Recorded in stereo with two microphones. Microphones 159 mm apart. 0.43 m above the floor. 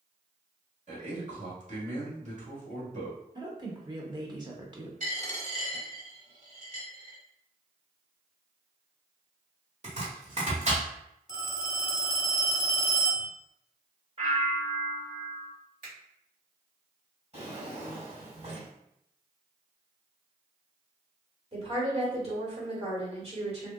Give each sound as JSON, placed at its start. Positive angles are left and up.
{"t": 0.9, "sound": "a man speaking", "side_deg": -50, "distance_m": 1.8}
{"t": 3.4, "sound": "a woman speaking", "side_deg": -30, "distance_m": 0.8}
{"t": 5.0, "sound": "a dropped coin", "side_deg": -50, "distance_m": 1.2}
{"t": 9.8, "sound": "chopping", "side_deg": -50, "distance_m": 1.4}
{"t": 11.3, "sound": "a phone ringing", "side_deg": 55, "distance_m": 0.7}
{"t": 14.2, "sound": "a bell", "side_deg": -40, "distance_m": 1.9}
{"t": 15.8, "sound": "a finger snap", "side_deg": -55, "distance_m": 1.7}
{"t": 17.3, "sound": "a drawer", "side_deg": -40, "distance_m": 1.7}
{"t": 21.5, "sound": "a woman speaking", "side_deg": -40, "distance_m": 1.7}